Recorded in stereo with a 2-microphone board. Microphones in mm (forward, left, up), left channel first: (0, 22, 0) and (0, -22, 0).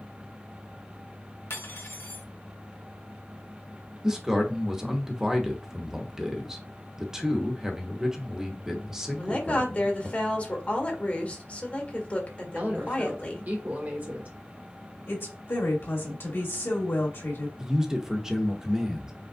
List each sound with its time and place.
1.5 s cutlery clinking: 70° left (ahead or behind), 1.1 m
4.0 s a man speaking: 10° right (ahead or behind), 1.0 m
9.2 s a woman speaking: 35° left (ahead or behind), 1.5 m
12.6 s a woman speaking: 40° right (ahead or behind), 1.6 m
15.1 s a woman speaking: 65° left (ahead or behind), 2 m
17.6 s a man speaking: 10° right (ahead or behind), 0.9 m